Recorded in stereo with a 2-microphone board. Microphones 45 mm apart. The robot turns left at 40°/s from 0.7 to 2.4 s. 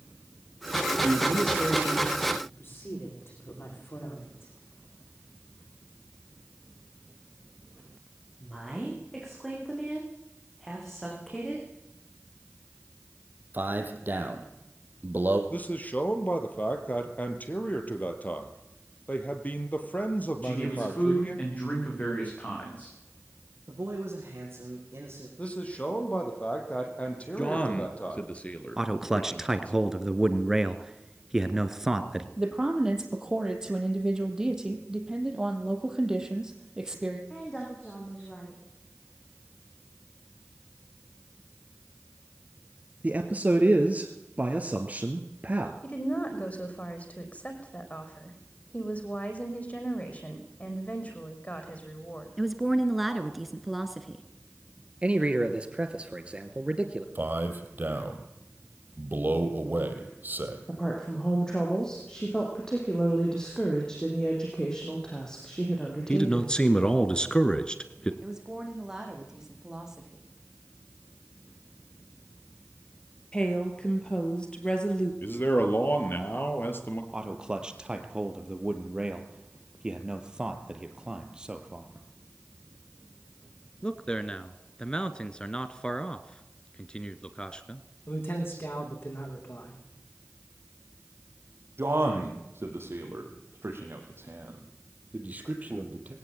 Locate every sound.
1.0 s a man speaking: 105° right, 4.5 m; by 2.3 s 160° right, 4.5 m
2.4 s a woman speaking: 60° left (ahead or behind), 9 m
8.4 s a woman speaking: 5° left (ahead or behind), 6 m
13.5 s a man speaking: 45° right (ahead or behind), 3 m
15.5 s a man speaking: 35° left (ahead or behind), 2.5 m
20.4 s a man speaking: 35° left (ahead or behind), 9.5 m
23.7 s a man speaking: 70° right (ahead or behind), 5.5 m
25.4 s a man speaking: 30° left (ahead or behind), 4 m
27.4 s a man speaking: 30° left (ahead or behind), 2 m
28.8 s a man speaking: 10° right (ahead or behind), 1.3 m
32.4 s a woman speaking: 15° right (ahead or behind), 3 m
37.3 s a woman speaking: 10° left (ahead or behind), 6 m
43.0 s a man speaking: 35° right (ahead or behind), 1.7 m
45.8 s a woman speaking: 35° left (ahead or behind), 4.5 m
52.4 s a woman speaking: centre (ahead or behind), 1.4 m
55.0 s a man speaking: 25° right (ahead or behind), 2.5 m
57.1 s a man speaking: 40° right (ahead or behind), 3 m
60.7 s a woman speaking: 15° left (ahead or behind), 4 m
66.1 s a man speaking: 20° left (ahead or behind), 1.5 m
68.2 s a woman speaking: 10° right (ahead or behind), 5.5 m
73.3 s a woman speaking: 20° left (ahead or behind), 2.5 m
75.2 s a man speaking: 50° left (ahead or behind), 2.5 m
77.1 s a man speaking: 20° right (ahead or behind), 2.5 m
83.8 s a man speaking: 20° left (ahead or behind), 1.2 m
88.1 s a man speaking: 60° left (ahead or behind), 6 m
91.8 s a man speaking: 60° right (ahead or behind), 4.5 m
95.1 s a man speaking: 35° right (ahead or behind), 4 m